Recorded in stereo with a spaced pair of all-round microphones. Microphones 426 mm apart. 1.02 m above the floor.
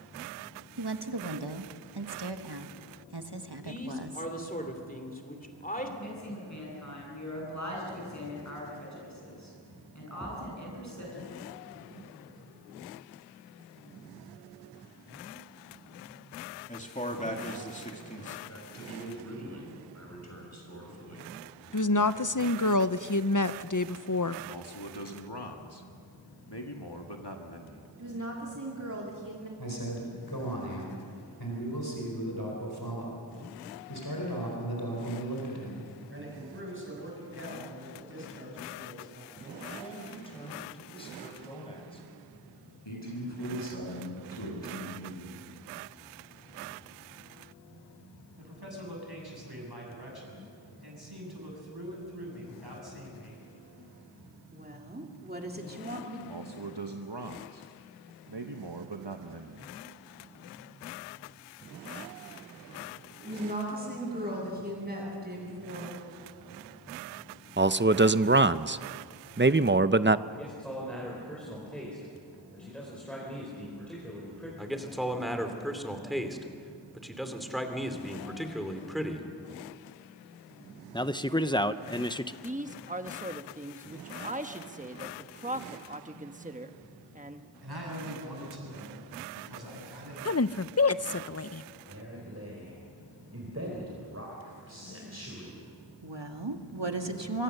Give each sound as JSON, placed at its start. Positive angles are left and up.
{"t": 0.8, "sound": "a woman speaking", "side_deg": -65, "distance_m": 1.6}
{"t": 3.6, "sound": "a man speaking", "side_deg": 20, "distance_m": 2.5}
{"t": 6.0, "sound": "a woman speaking", "side_deg": 40, "distance_m": 9.5}
{"t": 10.2, "sound": "a thud", "side_deg": 5, "distance_m": 3.0}
{"t": 16.7, "sound": "a man speaking", "side_deg": 15, "distance_m": 2.5}
{"t": 18.5, "sound": "a man speaking", "side_deg": 40, "distance_m": 7.0}
{"t": 21.7, "sound": "a woman speaking", "side_deg": 45, "distance_m": 0.7}
{"t": 24.5, "sound": "a man speaking", "side_deg": 70, "distance_m": 1.8}
{"t": 28.0, "sound": "a woman speaking", "side_deg": -45, "distance_m": 3.0}
{"t": 29.6, "sound": "a man speaking", "side_deg": 60, "distance_m": 4.5}
{"t": 36.1, "sound": "a man speaking", "side_deg": -30, "distance_m": 8.0}
{"t": 39.8, "sound": "a man speaking", "side_deg": 15, "distance_m": 5.5}
{"t": 42.9, "sound": "a man speaking", "side_deg": 80, "distance_m": 9.0}
{"t": 48.4, "sound": "a man speaking", "side_deg": -60, "distance_m": 7.0}
{"t": 54.5, "sound": "a woman speaking", "side_deg": -20, "distance_m": 3.0}
{"t": 56.3, "sound": "a man speaking", "side_deg": -70, "distance_m": 1.1}
{"t": 63.2, "sound": "a woman speaking", "side_deg": -20, "distance_m": 9.0}
{"t": 67.6, "sound": "a man speaking", "side_deg": -25, "distance_m": 0.6}
{"t": 70.3, "sound": "a man speaking", "side_deg": 5, "distance_m": 4.5}
{"t": 74.6, "sound": "a man speaking", "side_deg": 0, "distance_m": 2.5}
{"t": 80.9, "sound": "a man speaking", "side_deg": 10, "distance_m": 0.7}
{"t": 82.4, "sound": "a man speaking", "side_deg": -20, "distance_m": 1.1}
{"t": 87.6, "sound": "a man speaking", "side_deg": -60, "distance_m": 7.5}
{"t": 90.2, "sound": "a woman speaking", "side_deg": 35, "distance_m": 0.5}
{"t": 91.9, "sound": "a man speaking", "side_deg": -35, "distance_m": 3.5}
{"t": 96.0, "sound": "a woman speaking", "side_deg": -80, "distance_m": 1.9}